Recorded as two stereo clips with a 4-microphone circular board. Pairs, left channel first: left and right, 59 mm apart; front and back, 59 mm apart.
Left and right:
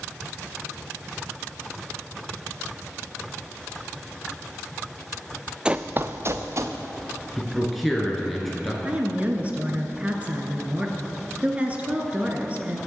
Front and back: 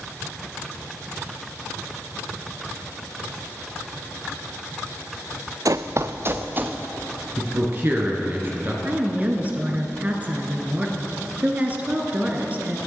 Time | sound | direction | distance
5.7 | running footsteps | 165° right | 0.5 m
7.4 | a man speaking | straight behind | 1.9 m
8.8 | a woman speaking | 140° right | 1.5 m